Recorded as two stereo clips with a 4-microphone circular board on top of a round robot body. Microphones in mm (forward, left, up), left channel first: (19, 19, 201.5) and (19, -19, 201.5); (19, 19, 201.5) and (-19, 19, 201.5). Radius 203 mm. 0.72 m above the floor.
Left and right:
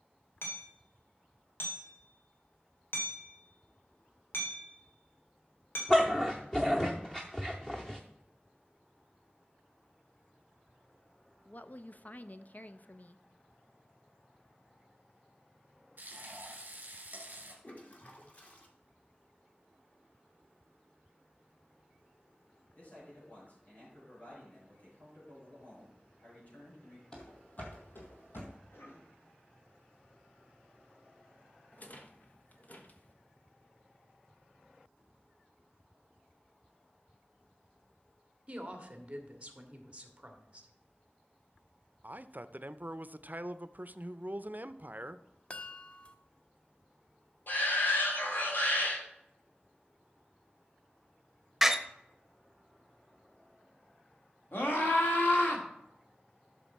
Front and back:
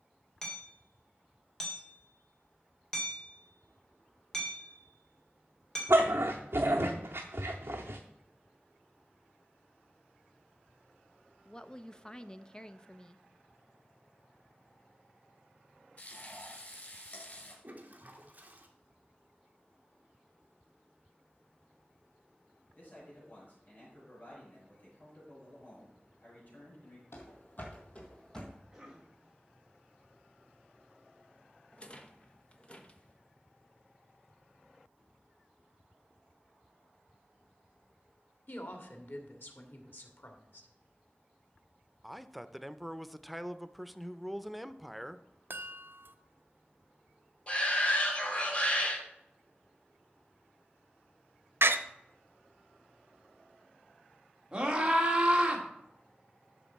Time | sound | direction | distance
0.4 | hammering | 70° left | 2.5 m
5.9 | a dog barking | 165° left | 0.5 m
11.4 | a woman speaking | 65° left | 0.9 m
16.0 | frying | 50° right | 1.8 m
17.6 | a toilet flushing | 135° left | 1.9 m
22.8 | a man speaking | 40° left | 5 m
27.1 | running footsteps | 15° left | 1.5 m
28.7 | a cough | 100° left | 3.5 m
31.7 | a rattle | 55° left | 1.6 m
38.5 | a woman speaking | 30° right | 1.8 m
42.0 | a man speaking | 90° right | 0.7 m
45.5 | a chime | 150° left | 0.7 m
47.5 | a shout | 55° left | 3 m
51.6 | a door slam | 175° right | 0.8 m
54.5 | a scream | 110° left | 1.9 m